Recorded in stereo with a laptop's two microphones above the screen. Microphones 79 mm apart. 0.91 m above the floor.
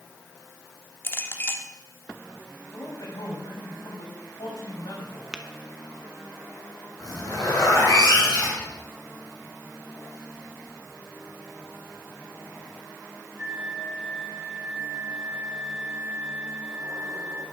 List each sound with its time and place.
1.0 s a clink: 30° left (ahead or behind), 0.9 m
2.7 s a man speaking: 75° left (ahead or behind), 6 m
5.3 s tapping: 10° right (ahead or behind), 0.6 m
7.0 s a zipper: 60° left (ahead or behind), 3.5 m
13.4 s a flute: 15° right (ahead or behind), 2.0 m